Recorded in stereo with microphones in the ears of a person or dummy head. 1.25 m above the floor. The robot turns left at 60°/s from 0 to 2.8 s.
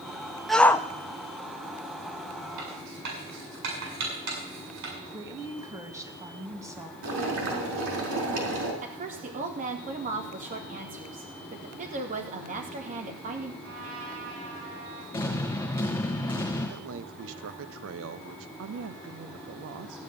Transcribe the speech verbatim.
Greatly encouraged to find himself. At first, the old man put him off with short answers, but the fiddler was a master hand at finding. At length, we struck a trail which. I'm not feeling at the loss.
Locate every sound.
0.5 s a shout: centre (ahead or behind), 0.6 m; by 0.9 s 20° left (ahead or behind), 0.6 m
2.6 s writing: 75° right (ahead or behind), 7 m; by 5.0 s 85° right, 7 m
5.1 s a woman speaking: 25° right (ahead or behind), 1.6 m
7.0 s boiling: 80° right, 4 m
8.8 s a woman speaking: 40° right (ahead or behind), 2 m
13.6 s a trumpet: 85° right, 6 m
15.1 s an explosion: 20° left (ahead or behind), 3 m
16.7 s a man speaking: 75° right (ahead or behind), 0.8 m
18.6 s a woman speaking: 75° right (ahead or behind), 0.7 m